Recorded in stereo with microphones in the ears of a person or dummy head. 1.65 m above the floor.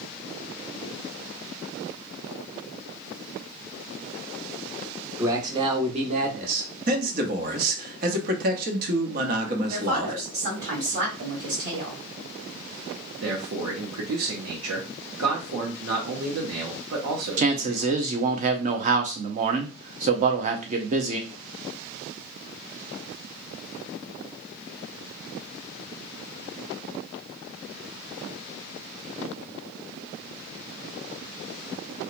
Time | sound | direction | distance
5.2 | a man speaking | 10° right (ahead or behind) | 0.8 m
6.9 | a man speaking | 50° right (ahead or behind) | 0.8 m
9.7 | a woman speaking | 55° right (ahead or behind) | 1.9 m
13.2 | a man speaking | 85° right | 0.7 m
17.4 | a man speaking | 40° right (ahead or behind) | 0.6 m